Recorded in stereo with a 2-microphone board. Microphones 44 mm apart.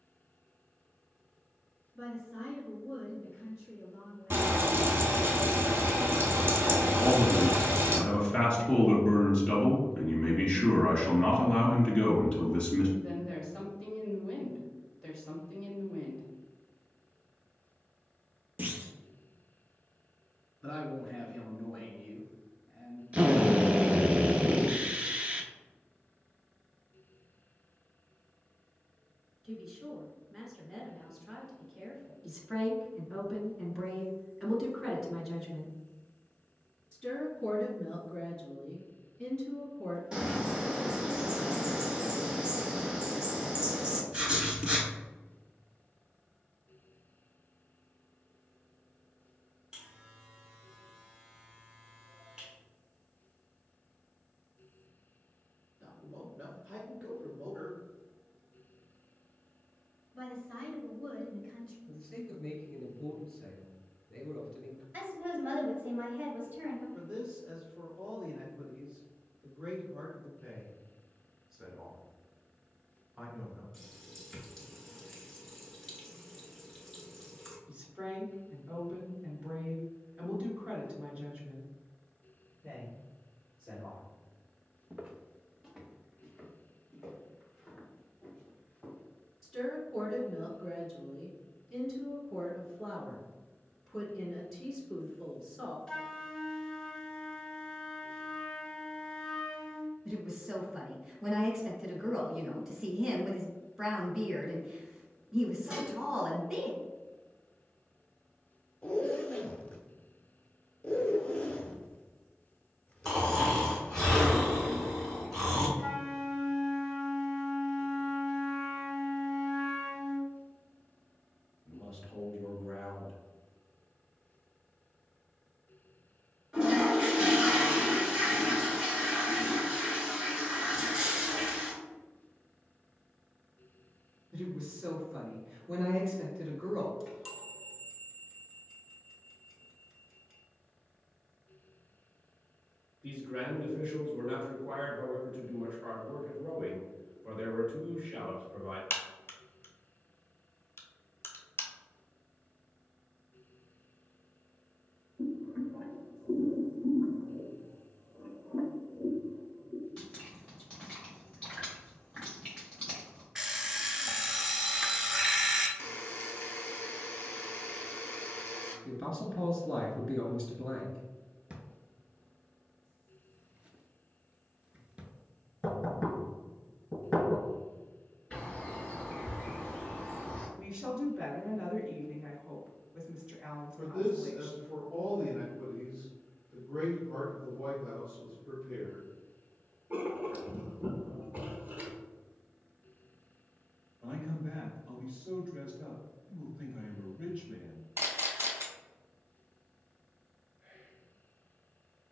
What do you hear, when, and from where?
1.9 s a woman speaking: 15° right (ahead or behind), 1.3 m
4.3 s frying: 65° right (ahead or behind), 0.7 m
7.0 s a man speaking: 25° left (ahead or behind), 1.6 m
13.0 s a woman speaking: 10° left (ahead or behind), 1.2 m
18.6 s a clunk: 45° right (ahead or behind), 0.7 m
20.6 s a man speaking: 15° left (ahead or behind), 1.8 m
23.1 s a drill: 30° right (ahead or behind), 0.6 m
29.4 s a woman speaking: 5° right (ahead or behind), 1.0 m
32.2 s a woman speaking: 5° right (ahead or behind), 1.1 m
36.9 s a woman speaking: 20° left (ahead or behind), 1.8 m
40.1 s a bird: 20° right (ahead or behind), 0.8 m
44.1 s writing: 20° right (ahead or behind), 1.5 m
49.7 s a buzzer: 20° right (ahead or behind), 1.5 m
55.8 s a man speaking: 10° right (ahead or behind), 1.8 m
60.1 s a woman speaking: 10° left (ahead or behind), 1.9 m
61.9 s a man speaking: 10° left (ahead or behind), 1.2 m
64.9 s a woman speaking: 40° right (ahead or behind), 1.4 m
66.9 s a man speaking: 20° right (ahead or behind), 1.3 m
70.4 s a man speaking: 5° right (ahead or behind), 1.1 m
73.7 s a running tap: 5° left (ahead or behind), 0.9 m
77.7 s a woman speaking: 30° right (ahead or behind), 1.4 m
82.6 s a man speaking: 5° right (ahead or behind), 2.0 m
84.9 s footsteps: 30° right (ahead or behind), 0.6 m; by 89.0 s 5° left (ahead or behind), 3 m
89.4 s a woman speaking: centre (ahead or behind), 1.7 m
95.9 s a flute: 20° left (ahead or behind), 0.5 m
100.0 s a woman speaking: 10° right (ahead or behind), 1.1 m
105.7 s dishes clattering: 20° right (ahead or behind), 1.0 m
108.8 s a zipper: 30° left (ahead or behind), 0.6 m
113.0 s snoring: 10° left (ahead or behind), 1.2 m
115.8 s a flute: 10° left (ahead or behind), 1.5 m
121.7 s a man speaking: 5° left (ahead or behind), 1.4 m
126.5 s a toilet flushing: 15° right (ahead or behind), 1.8 m
130.7 s an explosion: 20° right (ahead or behind), 0.8 m
134.3 s a woman speaking: 10° right (ahead or behind), 1.4 m
137.0 s a chime: 10° right (ahead or behind), 0.8 m
143.0 s a man speaking: 25° right (ahead or behind), 1.5 m
148.9 s a crack: 65° left (ahead or behind), 0.5 m
155.2 s boiling: 10° left (ahead or behind), 1.5 m
160.0 s dripping: 10° left (ahead or behind), 2.0 m
163.3 s an alarm clock: 10° right (ahead or behind), 0.5 m
165.8 s a buzzer: 50° left (ahead or behind), 0.6 m
168.8 s a man speaking: 15° left (ahead or behind), 1.7 m
171.5 s a drawer: 30° right (ahead or behind), 0.5 m
175.6 s knocking: 15° left (ahead or behind), 1.3 m
178.3 s a bird: 20° left (ahead or behind), 1.9 m
180.6 s a woman speaking: 20° right (ahead or behind), 1.2 m
183.8 s a man speaking: 10° left (ahead or behind), 1.7 m
189.9 s writing: 45° right (ahead or behind), 0.8 m
194.0 s a man speaking: 30° right (ahead or behind), 1.5 m
198.0 s a camera shutter: 70° right (ahead or behind), 0.6 m
200.6 s whispering: 35° right (ahead or behind), 1.3 m